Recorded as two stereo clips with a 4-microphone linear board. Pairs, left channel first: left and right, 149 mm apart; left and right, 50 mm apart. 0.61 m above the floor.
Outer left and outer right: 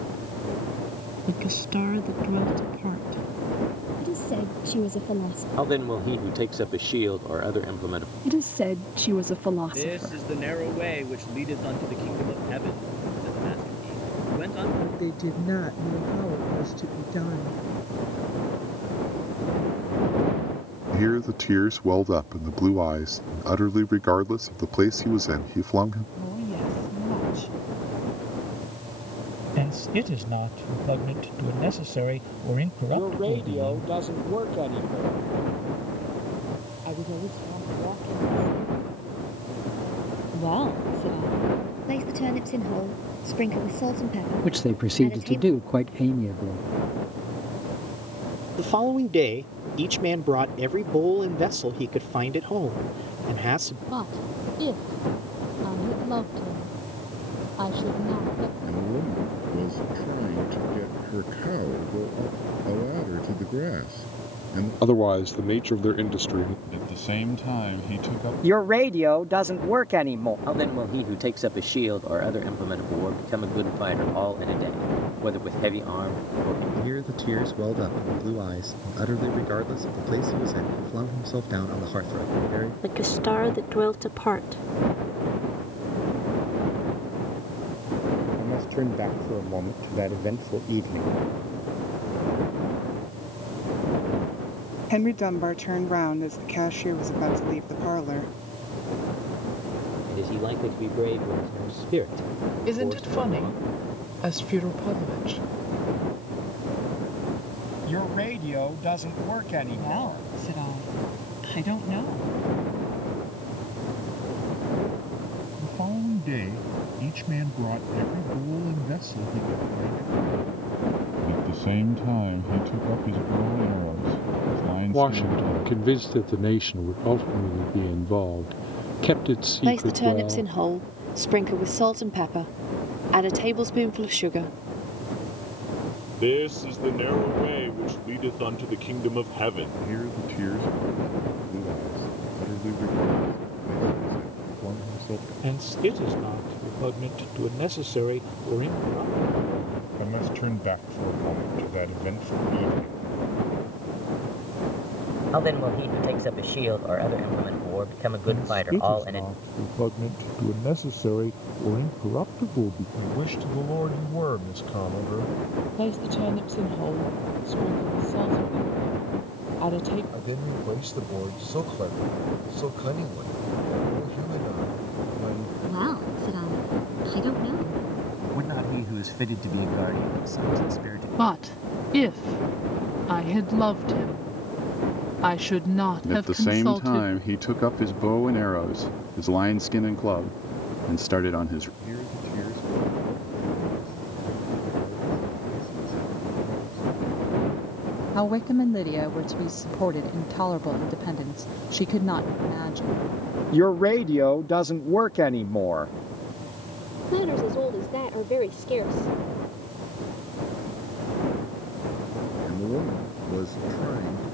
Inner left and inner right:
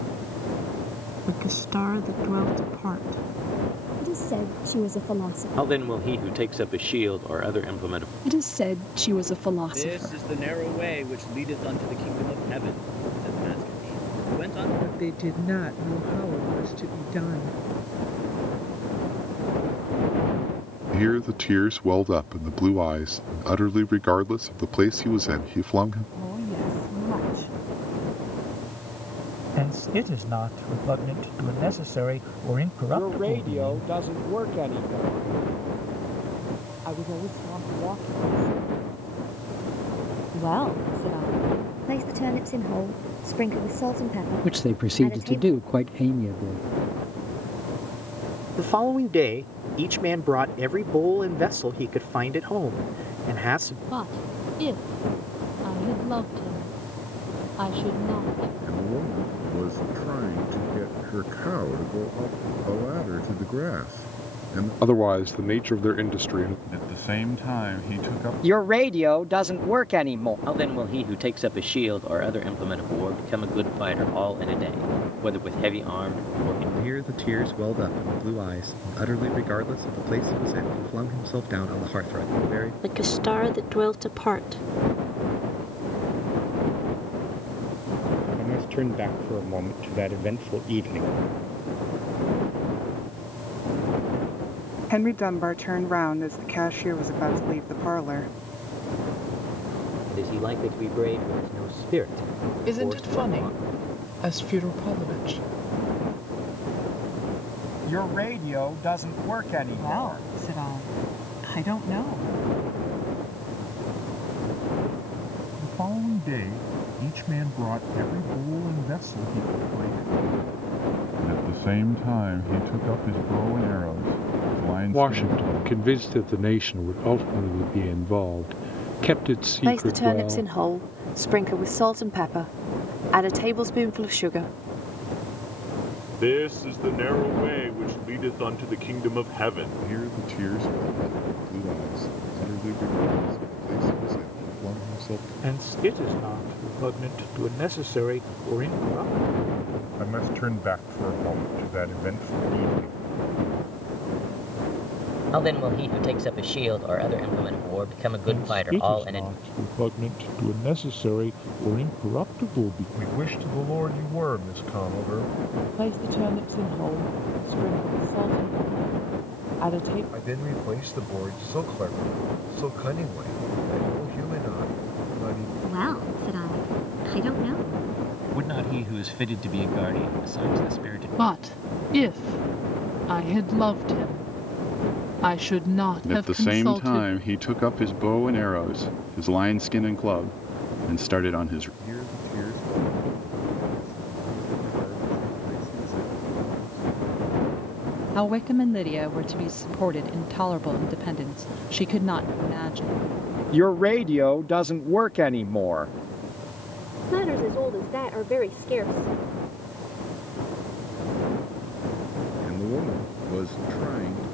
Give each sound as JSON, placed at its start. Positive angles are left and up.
{"t": 1.3, "sound": "a woman speaking", "side_deg": -85}
{"t": 4.0, "sound": "a woman speaking", "side_deg": 65}
{"t": 5.6, "sound": "a man speaking", "side_deg": -30}
{"t": 8.2, "sound": "a woman speaking", "side_deg": -10}
{"t": 9.7, "sound": "a man speaking", "side_deg": -5}
{"t": 14.8, "sound": "a woman speaking", "side_deg": 25}
{"t": 20.9, "sound": "a man speaking", "side_deg": -25}
{"t": 26.1, "sound": "a woman speaking", "side_deg": 60}
{"t": 29.6, "sound": "a man speaking", "side_deg": -75}
{"t": 32.9, "sound": "a man speaking", "side_deg": -40}
{"t": 36.9, "sound": "a woman speaking", "side_deg": -70}
{"t": 40.3, "sound": "a woman speaking", "side_deg": 50}
{"t": 41.9, "sound": "a woman speaking", "side_deg": 60}
{"t": 44.4, "sound": "a man speaking", "side_deg": 0}
{"t": 48.6, "sound": "a man speaking", "side_deg": -50}
{"t": 53.9, "sound": "a woman speaking", "side_deg": -30}
{"t": 58.6, "sound": "a man speaking", "side_deg": -80}
{"t": 64.8, "sound": "a man speaking", "side_deg": 40}
{"t": 66.7, "sound": "a man speaking", "side_deg": 50}
{"t": 68.4, "sound": "a man speaking", "side_deg": -15}
{"t": 70.5, "sound": "a man speaking", "side_deg": -25}
{"t": 76.7, "sound": "a man speaking", "side_deg": -30}
{"t": 82.8, "sound": "a woman speaking", "side_deg": 15}
{"t": 88.4, "sound": "a man speaking", "side_deg": -25}
{"t": 94.9, "sound": "a woman speaking", "side_deg": 50}
{"t": 100.1, "sound": "a man speaking", "side_deg": -55}
{"t": 102.7, "sound": "a woman speaking", "side_deg": -5}
{"t": 107.9, "sound": "a man speaking", "side_deg": 65}
{"t": 109.7, "sound": "a woman speaking", "side_deg": 65}
{"t": 115.6, "sound": "a man speaking", "side_deg": -75}
{"t": 121.2, "sound": "a man speaking", "side_deg": -55}
{"t": 124.9, "sound": "a man speaking", "side_deg": 35}
{"t": 129.7, "sound": "a woman speaking", "side_deg": -55}
{"t": 136.2, "sound": "a man speaking", "side_deg": -50}
{"t": 139.8, "sound": "a man speaking", "side_deg": 10}
{"t": 145.4, "sound": "a man speaking", "side_deg": -50}
{"t": 150.0, "sound": "a man speaking", "side_deg": 65}
{"t": 155.3, "sound": "a man speaking", "side_deg": -15}
{"t": 158.3, "sound": "a man speaking", "side_deg": 20}
{"t": 163.0, "sound": "a man speaking", "side_deg": 40}
{"t": 165.8, "sound": "a woman speaking", "side_deg": 45}
{"t": 170.1, "sound": "a man speaking", "side_deg": -40}
{"t": 175.6, "sound": "a woman speaking", "side_deg": -30}
{"t": 178.3, "sound": "a man speaking", "side_deg": -25}
{"t": 181.2, "sound": "a woman speaking", "side_deg": 0}
{"t": 186.0, "sound": "a man speaking", "side_deg": 25}
{"t": 191.8, "sound": "a man speaking", "side_deg": 70}
{"t": 198.2, "sound": "a woman speaking", "side_deg": 25}
{"t": 203.5, "sound": "a man speaking", "side_deg": 25}
{"t": 207.1, "sound": "a woman speaking", "side_deg": 50}
{"t": 212.4, "sound": "a man speaking", "side_deg": 25}